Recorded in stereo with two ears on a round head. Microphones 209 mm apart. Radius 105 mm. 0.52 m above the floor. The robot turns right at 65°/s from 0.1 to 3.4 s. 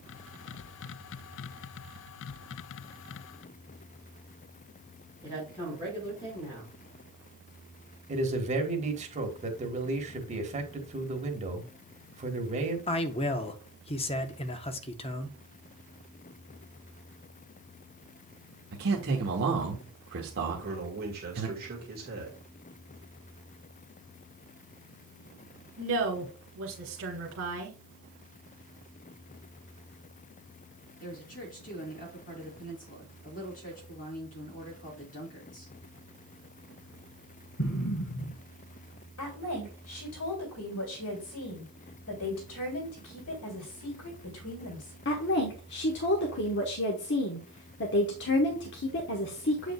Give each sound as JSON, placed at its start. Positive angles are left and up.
{"t": 5.2, "sound": "a woman speaking", "side_deg": 15, "distance_m": 5.0}
{"t": 8.1, "sound": "a man speaking", "side_deg": -30, "distance_m": 1.5}
{"t": 12.9, "sound": "a man speaking", "side_deg": 25, "distance_m": 0.7}
{"t": 18.7, "sound": "a man speaking", "side_deg": -45, "distance_m": 1.3}
{"t": 20.5, "sound": "a man speaking", "side_deg": -40, "distance_m": 2.0}
{"t": 25.8, "sound": "a woman speaking", "side_deg": -60, "distance_m": 1.8}
{"t": 31.0, "sound": "a woman speaking", "side_deg": 35, "distance_m": 5.5}
{"t": 37.6, "sound": "an explosion", "side_deg": 80, "distance_m": 2.0}
{"t": 39.2, "sound": "a woman speaking", "side_deg": 65, "distance_m": 2.5}
{"t": 45.0, "sound": "a woman speaking", "side_deg": 50, "distance_m": 1.1}